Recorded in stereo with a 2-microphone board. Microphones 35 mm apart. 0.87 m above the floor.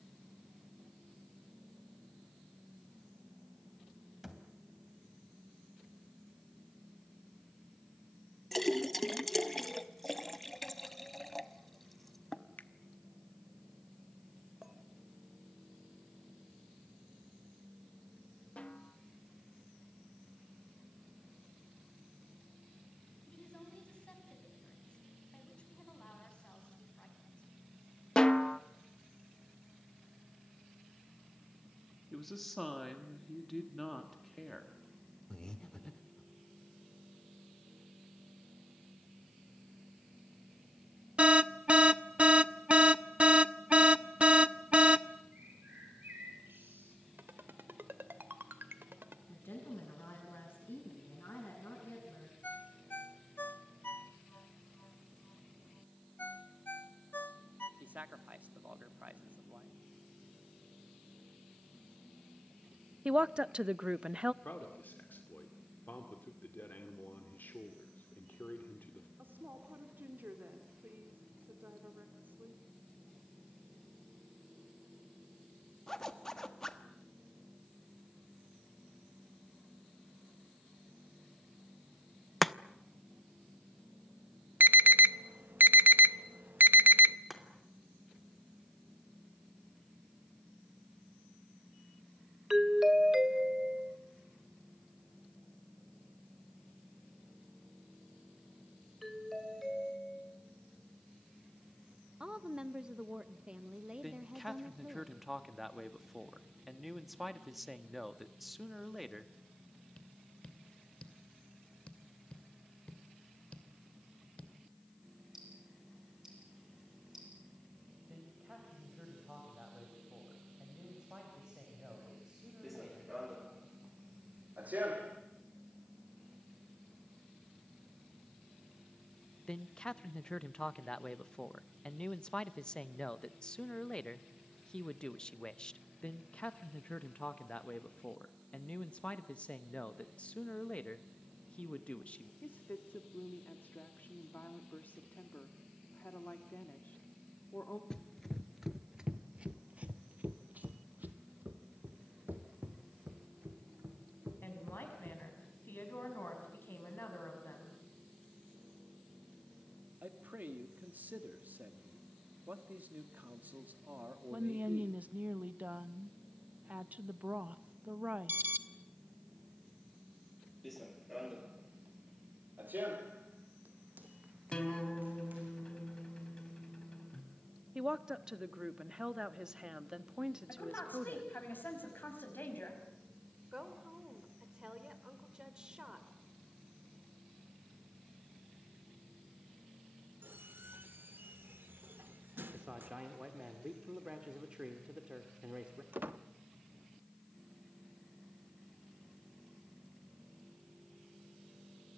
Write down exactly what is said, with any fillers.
It was a sign that you did not care. Sacrificed the vulgar prizes of life. He walked up to the group and helped. Proud of this exploit, Bampa took the dead animal on his shoulders and carried him to the. A small pot of ginger, then, please, said Diva recklessly. Members of the Wharton family laid then their heads Catherine on had heard him talking that way before, and knew in spite of his saying no that sooner or later. Then Catherine had heard him talking that way before, and knew in spite of his saying no that sooner or later. Pronto. Acción. Then Catherine had heard him talking that way before, and knew in spite of his saying no that sooner or later he would do what she wished. Then Catherine had heard him talking that way before, and knew in spite of his saying no that sooner or later he would do what she wished. His fits of gloomy abstraction and violent bursts of temper had alike vanished, or only. And in like manner, Theodore North became another of them. I pray you consider, said he, what these new councils are or when the onion be. Is nearly done, add to the broth the rice. Listen, pronto. Acción. He walked up to the group and held out his hand, then pointed I to his coat. Sleep, having a sense of constant danger. Go home. I tell you, Uncle Judd's shot. I saw a giant white man leap from the branches of a tree to the turf and race.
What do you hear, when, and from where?
4.2 s a thud: 10° right (ahead or behind), 3 m
8.5 s a splash: 10° left (ahead or behind), 0.9 m
12.6 s a finger snap: 55° left (ahead or behind), 0.9 m
14.6 s a clink: 10° right (ahead or behind), 3 m
18.6 s a snare drum: 35° left (ahead or behind), 1.3 m
23.3 s a woman speaking: 30° left (ahead or behind), 5.5 m
28.2 s a snare drum: 25° left (ahead or behind), 1.0 m
32.1 s a woman speaking: 5° left (ahead or behind), 1.9 m
35.3 s breathing: 25° left (ahead or behind), 1.6 m
41.2 s an alarm: 35° right (ahead or behind), 0.7 m
45.3 s a bird: 85° right, 6.5 m
47.2 s a ringtone: 80° right, 1.6 m
49.3 s a woman speaking: 80° left, 7 m
52.4 s a ringtone: 65° left (ahead or behind), 1.1 m
57.8 s a man speaking: 45° right (ahead or behind), 1.3 m
63.0 s a woman speaking: 30° right (ahead or behind), 0.5 m
64.4 s a man speaking: 60° left (ahead or behind), 2 m
69.2 s a woman speaking: 70° right (ahead or behind), 2.5 m
75.9 s a zipper: 15° left (ahead or behind), 1.4 m
82.4 s chopping: centre (ahead or behind), 0.5 m
84.6 s an alarm: 65° right (ahead or behind), 0.6 m
87.3 s chopping: 5° right (ahead or behind), 3 m
92.5 s a doorbell: 15° right (ahead or behind), 0.8 m
99.0 s a doorbell: centre (ahead or behind), 5 m
102.2 s a woman speaking: 30° right (ahead or behind), 0.8 m
104.0 s a man speaking: 5° right (ahead or behind), 1.3 m
110.0 s tapping: 40° left (ahead or behind), 2.0 m
115.3 s ticking: 10° right (ahead or behind), 8.5 m
118.1 s a man speaking: 20° right (ahead or behind), 5 m
122.6 s running footsteps: 5° left (ahead or behind), 3.5 m; by 125.2 s 60° right (ahead or behind), 3 m
124.3 s a whoosh: 30° left (ahead or behind), 4.5 m
129.5 s a man speaking: 25° left (ahead or behind), 0.7 m
136.0 s a man speaking: 35° left (ahead or behind), 0.9 m
142.4 s a woman speaking: 55° left (ahead or behind), 1.4 m
147.9 s running footsteps: 20° left (ahead or behind), 0.9 m; by 155.2 s 70° right (ahead or behind), 4.5 m
154.4 s a woman speaking: 80° left, 6.5 m
160.0 s a man speaking: 55° right (ahead or behind), 2.0 m
164.3 s a woman speaking: 45° right (ahead or behind), 0.9 m
168.3 s an alarm: 75° right (ahead or behind), 1.1 m
170.6 s running footsteps: 5° left (ahead or behind), 1.5 m; by 175.5 s 55° right (ahead or behind), 4.5 m
174.5 s a guitar: 25° left (ahead or behind), 4 m
177.8 s a woman speaking: 20° right (ahead or behind), 1.1 m
180.5 s a woman speaking: 60° left (ahead or behind), 6 m
183.5 s a woman speaking: 25° right (ahead or behind), 3 m
190.2 s a squeak: 80° right, 1.0 m
192.5 s a man speaking: 30° right (ahead or behind), 1.9 m
195.9 s a squeak: 65° right (ahead or behind), 0.7 m